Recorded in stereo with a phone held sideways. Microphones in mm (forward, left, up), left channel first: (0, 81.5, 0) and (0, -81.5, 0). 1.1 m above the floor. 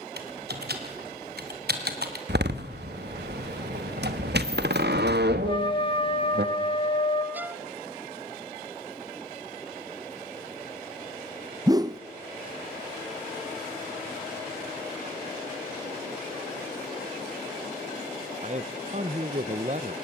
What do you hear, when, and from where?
0.2 s typing on a keyboard: 70° right (ahead or behind), 2.5 m
2.3 s a door slam: 85° right, 1.4 m
5.5 s a trumpet: 30° left (ahead or behind), 3 m
7.3 s a violin: 10° right (ahead or behind), 0.6 m
11.7 s a whoosh: 25° right (ahead or behind), 0.5 m
18.4 s a man speaking: 45° right (ahead or behind), 0.7 m